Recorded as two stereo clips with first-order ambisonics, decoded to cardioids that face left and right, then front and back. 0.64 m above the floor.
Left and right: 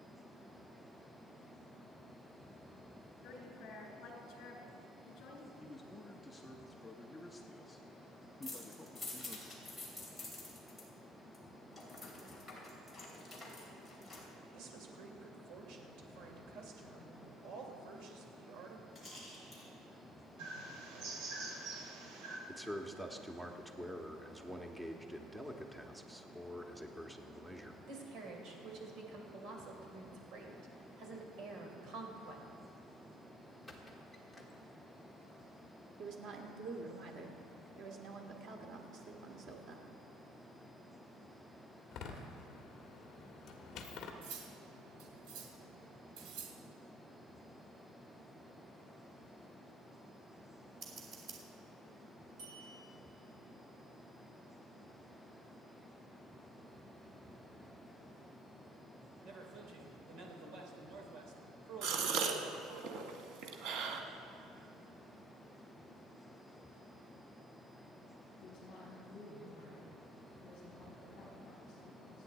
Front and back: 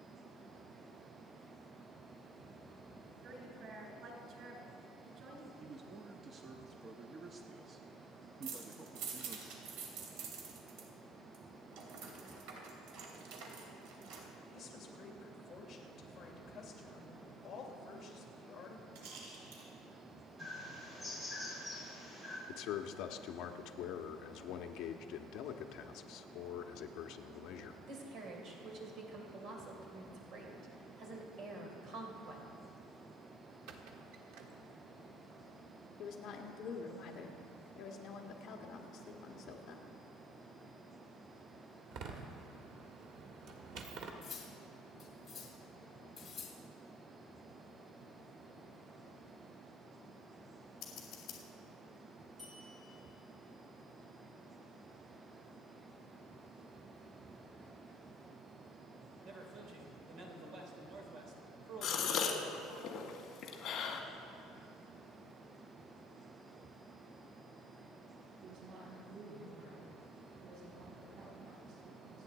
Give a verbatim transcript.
During prayer, like a cherub, joined in his order to serve his brother Eurystheus, who by the help of Juno It serves thus to mark its wearer as one engaged in delicate tasks or as a person of leisure. This carriage, which has become colossal in its freight, has an air of conquest. It was not in the blue room either. There was no one but Kalganov asleep on the sofa. Never flinching, the men of the west and northwest hurled. It was not moving. It was not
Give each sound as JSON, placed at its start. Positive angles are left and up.
{"t": 3.2, "sound": "a woman speaking", "azimuth_deg": 130, "distance_m": 3.0}
{"t": 5.6, "sound": "a man speaking", "azimuth_deg": 160, "distance_m": 0.7}
{"t": 8.4, "sound": "keys jangling", "azimuth_deg": 175, "distance_m": 2.5}
{"t": 14.5, "sound": "a woman speaking", "azimuth_deg": -65, "distance_m": 3.0}
{"t": 18.9, "sound": "a rattle", "azimuth_deg": -175, "distance_m": 4.0}
{"t": 20.4, "sound": "a bird", "azimuth_deg": -100, "distance_m": 3.5}
{"t": 22.5, "sound": "a man speaking", "azimuth_deg": -5, "distance_m": 0.9}
{"t": 27.9, "sound": "a woman speaking", "azimuth_deg": -135, "distance_m": 3.0}
{"t": 33.7, "sound": "a squeak", "azimuth_deg": 175, "distance_m": 1.3}
{"t": 36.0, "sound": "a woman speaking", "azimuth_deg": -50, "distance_m": 2.0}
{"t": 41.9, "sound": "a door slam", "azimuth_deg": 140, "distance_m": 1.5}
{"t": 44.2, "sound": "cutlery clinking", "azimuth_deg": -70, "distance_m": 2.5}
{"t": 50.8, "sound": "scissors", "azimuth_deg": -50, "distance_m": 2.5}
{"t": 52.4, "sound": "a bell", "azimuth_deg": -100, "distance_m": 6.0}
{"t": 59.2, "sound": "a man speaking", "azimuth_deg": -135, "distance_m": 2.5}
{"t": 61.8, "sound": "a gasp", "azimuth_deg": -60, "distance_m": 1.6}
{"t": 68.4, "sound": "a woman speaking", "azimuth_deg": 135, "distance_m": 6.0}